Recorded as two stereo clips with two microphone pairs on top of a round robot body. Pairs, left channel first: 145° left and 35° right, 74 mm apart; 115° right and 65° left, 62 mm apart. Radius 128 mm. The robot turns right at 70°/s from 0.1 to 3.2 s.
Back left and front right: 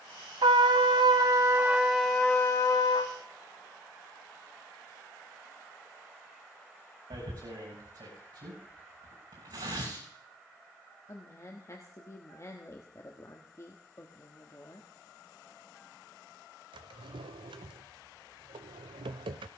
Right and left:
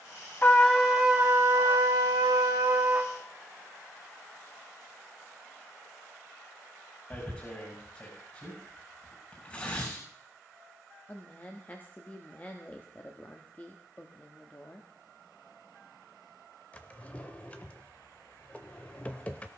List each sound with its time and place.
0.4 s a trumpet: 55° right, 1.2 m; by 3.1 s 140° left, 1.2 m
7.1 s tearing paper: 50° right, 9.5 m
11.1 s a woman speaking: 165° right, 1.6 m
16.7 s a drawer: 40° right, 0.5 m